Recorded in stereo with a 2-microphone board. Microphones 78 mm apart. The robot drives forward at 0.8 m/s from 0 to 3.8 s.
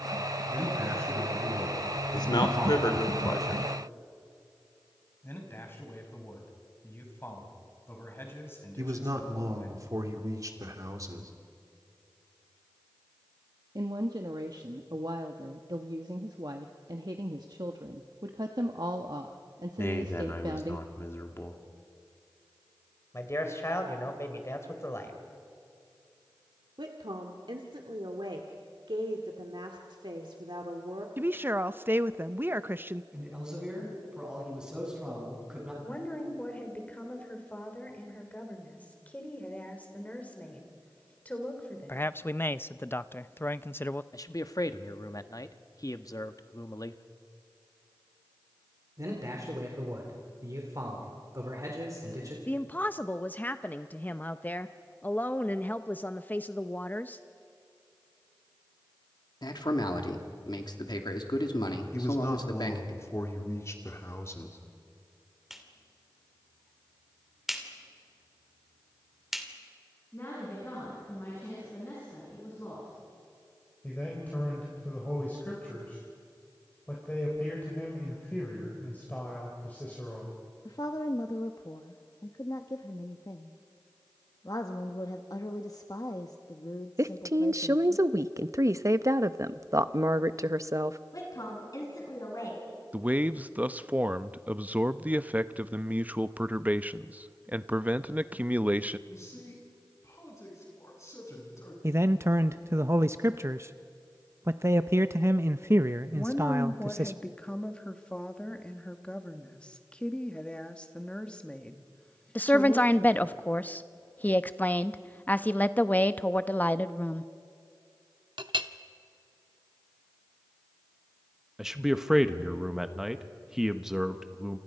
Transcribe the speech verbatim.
dashed away the word. His And you mouth followed. quivered with pleasure. Then it dashed away at the word. The youth followed, over hedges and He was ditches not and long thornway. before he reached the houses. In one generation, a wilder, ill-using his wife and hating his children, would cut them all off and send the Nay, then estate I was bounding. not miserable. My dearest child, your note made me dance with delight. Whitcomb, instantly awake, gazed at the masked face without a word. To be sure, I'll stay with them. We are Christians. And Elzevir, for all he was so strong, could not. Wondering what had become of her father and her governess, Kitty had asked the nursemaid to look for them. Perhaps we may, said the doctor, throwing considerable. I should be afraid in your room at night, he observed gloomily. Then it dashed away at the wood. The youth followed, over hedges and ditches. The impossible was happening to him out there, alone and helpless on the face of the waters. That formality makes the paper as good as money. He was so long not as the bank before he reached the houses. Now they had gone, and my chance for nest hunting was lost. He then turned to the Holy Scriptures, but they appeared to him inferior in style to Cicero. Her father and mother were poor, and could not give her many things. Rosamond would have utterly despised the rude, Fifteen shillings a week and three saved out of them, thought Margaret to herself. Whitcomb, instantly awake. The waves thus formed absorb the effect of the mutual perturbations, and prevent an accumulation. You see, politics are such a dark... He then turned to the Holy Scriptures, but they appeared to him inferior in style to Cicero. What had become of her father and her governess, Kitty had asked the nursemaid. The servants are in bed, of course, he explained, as he led the way toward the lighted room. I should be afraid in your room at night, he observed gloomily.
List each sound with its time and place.
0.5 s a man speaking: 35° right (ahead or behind), 9 m; by 3.0 s 45° right (ahead or behind), 7.5 m
2.1 s a man speaking: 65° left (ahead or behind), 2.5 m; by 3.7 s 45° left (ahead or behind), 3.5 m
5.2 s a man speaking: 30° left (ahead or behind), 5 m
8.8 s a man speaking: 45° right (ahead or behind), 2.5 m
13.8 s a woman speaking: 60° right (ahead or behind), 1.2 m
19.8 s a man speaking: 30° left (ahead or behind), 2.5 m
23.1 s a man speaking: 35° left (ahead or behind), 3 m
26.8 s a woman speaking: 80° right, 1.9 m
31.2 s a woman speaking: 30° right (ahead or behind), 0.6 m
33.1 s a man speaking: 10° right (ahead or behind), 9.5 m
35.8 s a woman speaking: 20° left (ahead or behind), 3.5 m
41.9 s a man speaking: 30° left (ahead or behind), 0.6 m
44.1 s a man speaking: 50° left (ahead or behind), 1.1 m
49.0 s a man speaking: 45° right (ahead or behind), 3.5 m
52.5 s a woman speaking: 20° left (ahead or behind), 0.7 m
59.4 s a man speaking: 65° left (ahead or behind), 2.5 m
61.9 s a man speaking: 35° left (ahead or behind), 2.5 m
65.5 s a clap: 5° right (ahead or behind), 2.5 m
70.1 s a woman speaking: 35° left (ahead or behind), 9 m
73.8 s a man speaking: 20° left (ahead or behind), 4 m
80.7 s a woman speaking: 50° left (ahead or behind), 1.1 m
87.0 s a woman speaking: 40° right (ahead or behind), 0.8 m
91.1 s a woman speaking: 50° left (ahead or behind), 8 m
92.9 s a man speaking: 20° right (ahead or behind), 0.6 m
99.1 s a man speaking: 40° left (ahead or behind), 9 m
101.8 s a man speaking: 35° right (ahead or behind), 0.6 m
106.2 s a woman speaking: 15° left (ahead or behind), 1.5 m
112.3 s a woman speaking: 20° left (ahead or behind), 0.7 m
118.4 s a clink: 80° right, 0.9 m
121.6 s a man speaking: 5° right (ahead or behind), 1.0 m